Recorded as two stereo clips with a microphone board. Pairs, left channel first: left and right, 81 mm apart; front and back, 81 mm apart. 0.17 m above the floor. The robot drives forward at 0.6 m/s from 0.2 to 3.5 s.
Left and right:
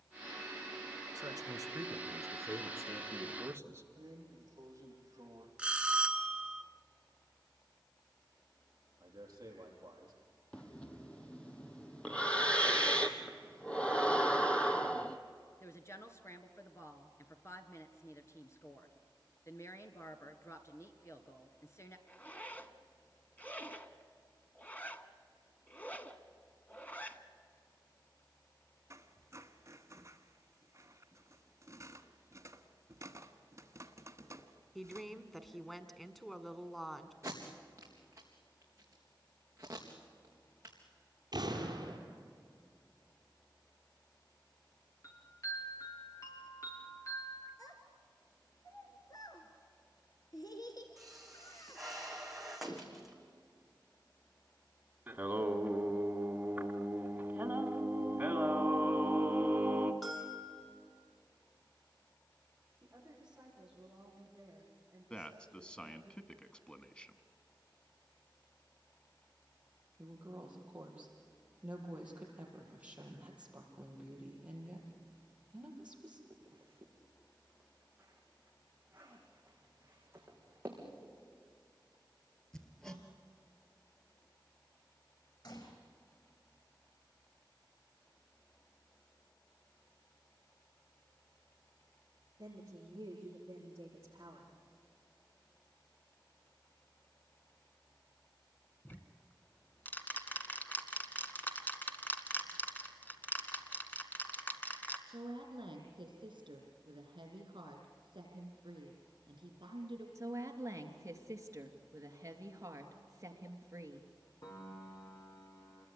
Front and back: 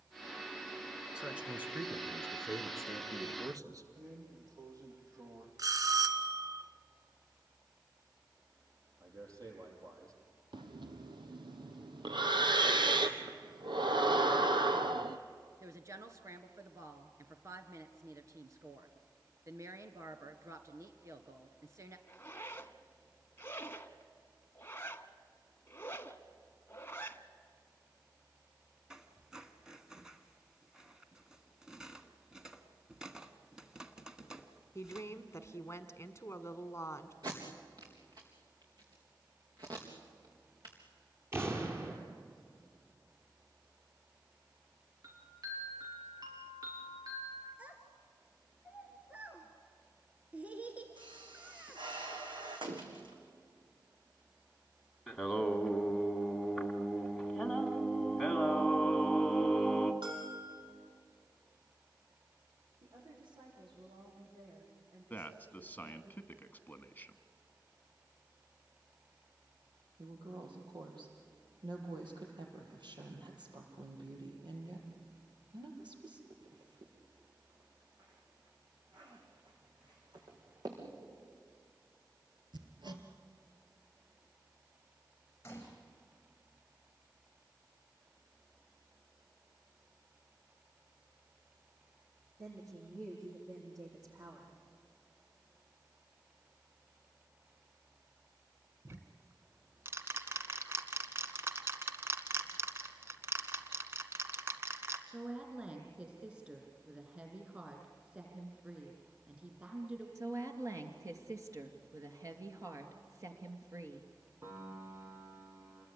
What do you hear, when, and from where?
1.1 s a man speaking: 105° right, 1.8 m; by 3.9 s 145° right, 2.5 m
4.0 s a drawer: 140° right, 3.5 m
5.6 s a bell: 165° right, 1.2 m
9.0 s a man speaking: 140° right, 5.5 m
10.5 s breathing: 165° left, 1.5 m
15.6 s a woman speaking: 140° left, 2 m
22.1 s a zipper: 35° left, 1.0 m
28.9 s a squeak: 105° right, 1.3 m
34.8 s a woman speaking: 5° left, 1.3 m
37.2 s tape being pulled: 145° right, 4 m
41.3 s an explosion: 120° right, 3.5 m
45.0 s a chime: 140° left, 5 m
47.6 s a child speaking: 110° left, 1.8 m
51.0 s a pop: 175° right, 3.5 m
55.1 s singing: 80° right, 1.7 m
60.0 s a bell: straight behind, 5 m
62.8 s a woman speaking: 170° right, 7.5 m
65.1 s a man speaking: 30° left, 1.1 m
70.0 s a woman speaking: 165° right, 5.5 m
76.3 s a zipper: 155° right, 6 m
82.5 s hammering: 175° left, 2.5 m
85.4 s a gunshot: 60° left, 5.5 m
92.4 s a woman speaking: 145° right, 8 m
98.8 s ticking: 145° left, 1.7 m
105.1 s a woman speaking: 110° right, 5.5 m
110.2 s a woman speaking: 135° right, 2.5 m
114.4 s a piano: 120° left, 3.5 m